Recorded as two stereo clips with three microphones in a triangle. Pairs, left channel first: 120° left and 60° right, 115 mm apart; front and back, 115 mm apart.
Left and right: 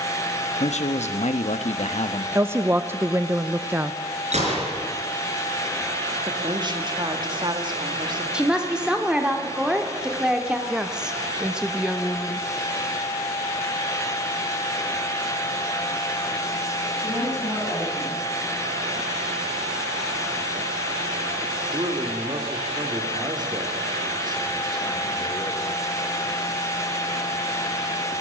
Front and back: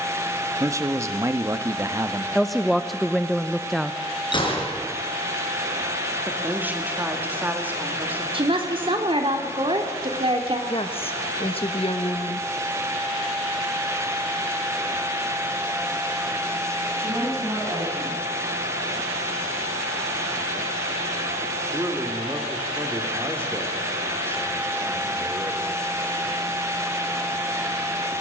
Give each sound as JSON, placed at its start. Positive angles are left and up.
{"t": 0.6, "sound": "a man speaking", "azimuth_deg": 115, "distance_m": 1.2}
{"t": 2.4, "sound": "a woman speaking", "azimuth_deg": -90, "distance_m": 0.7}
{"t": 4.3, "sound": "a gunshot", "azimuth_deg": -45, "distance_m": 5.5}
{"t": 6.3, "sound": "a woman speaking", "azimuth_deg": -105, "distance_m": 2.0}
{"t": 8.3, "sound": "a woman speaking", "azimuth_deg": -140, "distance_m": 2.5}
{"t": 10.7, "sound": "a woman speaking", "azimuth_deg": 25, "distance_m": 1.3}
{"t": 17.0, "sound": "a woman speaking", "azimuth_deg": -115, "distance_m": 9.0}
{"t": 21.7, "sound": "a man speaking", "azimuth_deg": -110, "distance_m": 3.0}